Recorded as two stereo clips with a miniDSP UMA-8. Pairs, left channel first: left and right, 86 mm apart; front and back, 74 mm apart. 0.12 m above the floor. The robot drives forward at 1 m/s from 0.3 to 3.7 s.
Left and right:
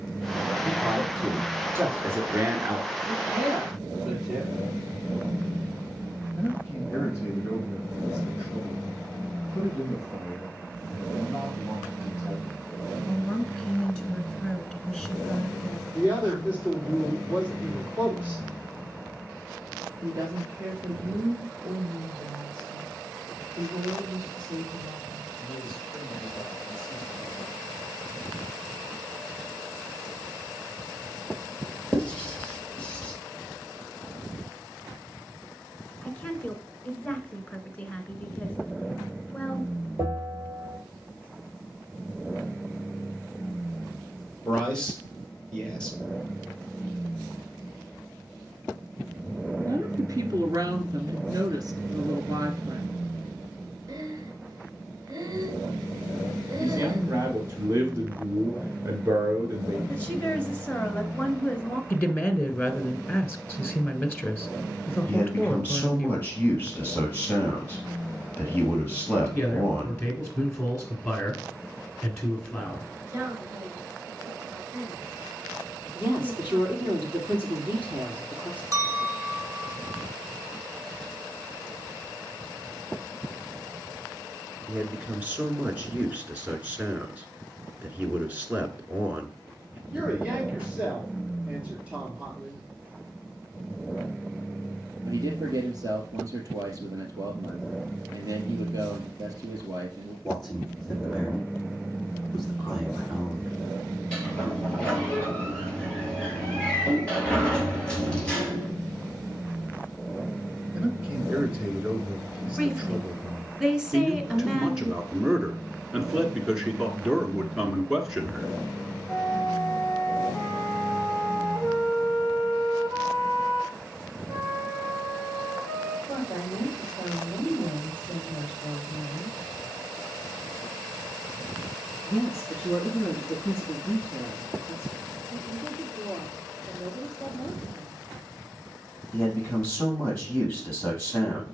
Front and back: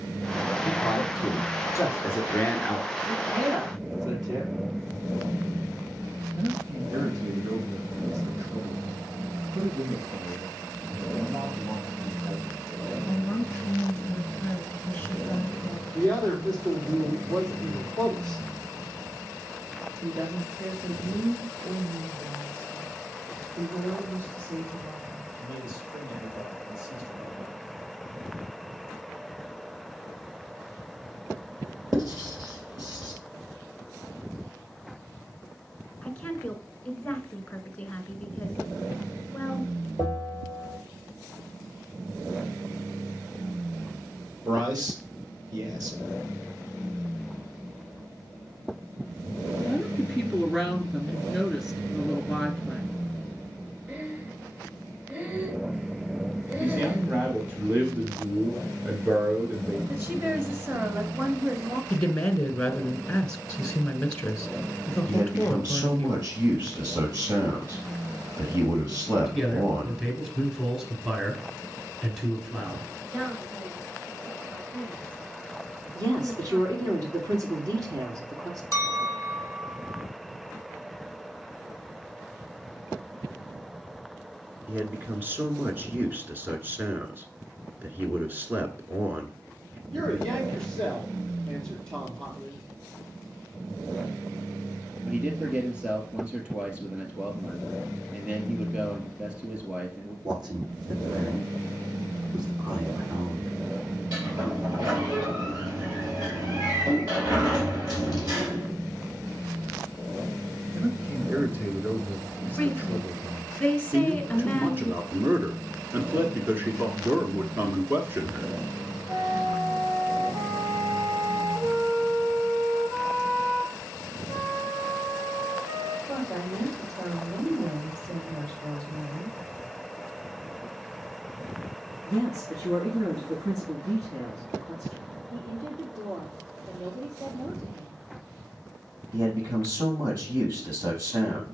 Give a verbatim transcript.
Two, just as it ran out. Yeah. Was it a tip? I don't seem irritated over it. Put it in the fire. I'm not one to be present. The other fiscal rule wasn't even close. He doesn't care for you or me, guys. He's the world used to say to God. His friend is up. I can't feel exactly perfectly happy because, well... Bryce? Yes. None of the people around them had noticed the little biplane. These young rabbits who lived and grew and burrowed and made... The she bears a sorrow like one who has walked... He demanded rather than asked to see my mistress. He had become so much used to such sounds that he would have slept together on tablespoonfuls of butter and two of flour. John told us to protect our friends. Yes, but you are ignorant of the principal details of the quest. He had become so much used to such sounds that he would have slept on. You're a Yank yourself, answered Tom hotly. But he did forget himself once or twice within a twelvemonth, and then he would go and confess to his wife and... Watson, said the Baron, was the cry of a hound. I became irritated over a piece Briefly. Of trouble. They say a man... too much about the murder, and fled because she thought Durham would come and question her. What I meant to tell you anyway, Saint Nurse Rosemary. Yes, but you are ignorant of the principal details of the question. He injured the boy, but nobody said no to him. He had become so much used to such sounds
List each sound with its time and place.
0.7 s a man speaking: 20° right, 3 m; by 2.9 s 70° right, 1.7 m
3.0 s a man speaking: 170° right, 3.5 m
6.3 s a man speaking: 150° left, 5.5 m
13.1 s a woman speaking: 20° left, 1.1 m
15.9 s a woman speaking: 165° right, 3.5 m
20.0 s a woman speaking: 140° right, 2 m
25.3 s a man speaking: 165° left, 4 m
31.9 s writing: 160° left, 2.5 m
36.0 s a woman speaking: 45° left, 1.1 m
40.0 s a bell: 145° right, 3.5 m
44.4 s a man speaking: 165° left, 2.5 m
49.6 s a woman speaking: 100° right, 1.6 m
53.9 s breathing: 115° right, 1.1 m
56.6 s a man speaking: 135° right, 1.4 m
59.9 s a woman speaking: 145° left, 1.4 m
61.9 s a woman speaking: 60° left, 1.2 m
65.1 s a man speaking: 150° left, 2 m
69.2 s a man speaking: 135° left, 1.7 m
73.1 s a woman speaking: 125° right, 1.7 m
76.0 s a woman speaking: 155° right, 2.5 m
78.7 s a clink: 140° right, 3 m
84.7 s a man speaking: 145° right, 1.2 m
89.9 s a man speaking: 165° right, 3 m
95.0 s a man speaking: 110° right, 3 m
100.2 s a man speaking: straight behind, 4.5 m
104.1 s a sliding door: 165° left, 3 m
110.7 s a man speaking: 145° right, 1.4 m
112.6 s a woman speaking: 20° right, 1.2 m
113.9 s a man speaking: 170° right, 1.2 m
119.1 s a flute: 140° left, 3.5 m
126.1 s a woman speaking: 155° right, 3.5 m
132.0 s a woman speaking: 150° left, 6 m
135.3 s a woman speaking: 160° right, 2.5 m
139.1 s a man speaking: 155° left, 3.5 m